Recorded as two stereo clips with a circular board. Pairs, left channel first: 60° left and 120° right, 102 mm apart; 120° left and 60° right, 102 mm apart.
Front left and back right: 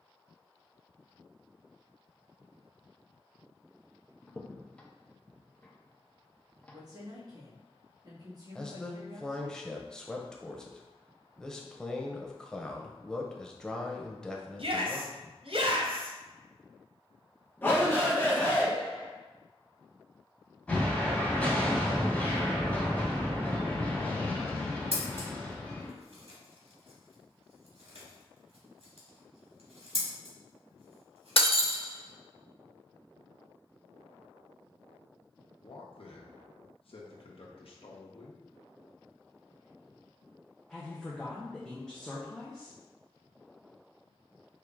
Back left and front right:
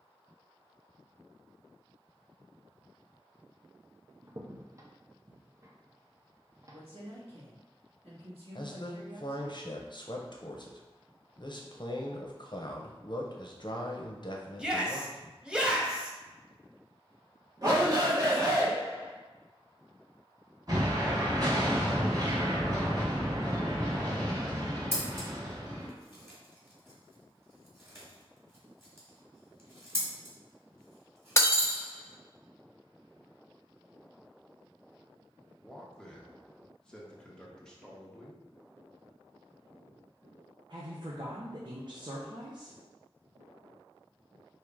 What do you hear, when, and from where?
4.2 s a crack: 15° right, 0.6 m
6.7 s a woman speaking: 70° right, 2.0 m
8.6 s a man speaking: 140° left, 0.7 m
14.6 s a shout: 140° right, 1.0 m
17.6 s a shout: 10° right, 1.7 m
20.7 s an explosion: 15° right, 1.9 m
24.9 s scissors: 125° right, 1.6 m
31.4 s breaking glass: 60° left, 0.9 m
35.6 s a man speaking: 40° left, 1.0 m
40.7 s a woman speaking: 25° right, 0.8 m